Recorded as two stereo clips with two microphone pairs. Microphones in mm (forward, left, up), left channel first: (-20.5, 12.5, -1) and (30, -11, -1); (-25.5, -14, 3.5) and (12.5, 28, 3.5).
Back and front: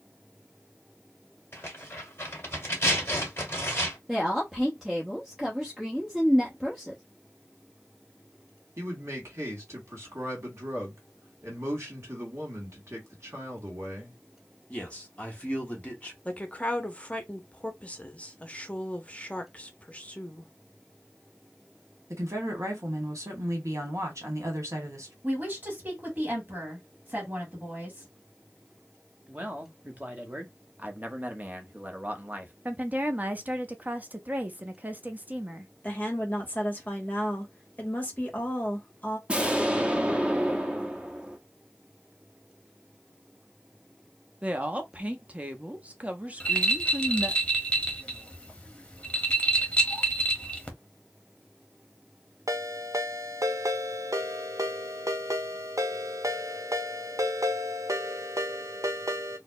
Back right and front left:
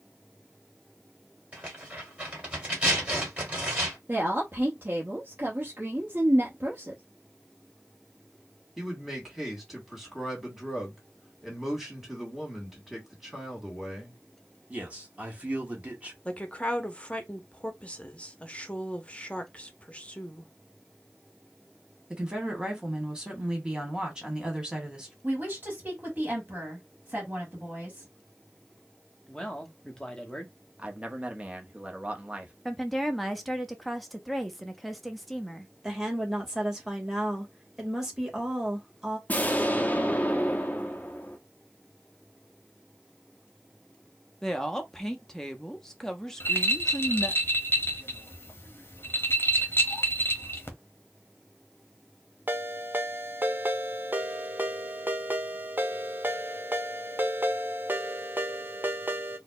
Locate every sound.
1.5 s tearing paper: 110° left, 2.0 m
4.1 s a woman speaking: 60° left, 0.9 m
8.8 s a man speaking: 40° right, 1.9 m
14.7 s a man speaking: 100° left, 1.3 m
16.2 s a woman speaking: 170° right, 0.7 m
22.1 s a woman speaking: 25° right, 1.5 m
25.2 s a woman speaking: 15° left, 1.5 m
29.3 s a man speaking: 60° right, 0.9 m
30.8 s a man speaking: straight ahead, 0.7 m
32.6 s a woman speaking: 40° right, 0.6 m
35.8 s a woman speaking: 125° left, 1.4 m
39.3 s an explosion: 85° right, 0.6 m
44.4 s a woman speaking: 60° right, 0.6 m
46.4 s a rattle: 145° right, 0.9 m
52.5 s a ringtone: 5° right, 0.6 m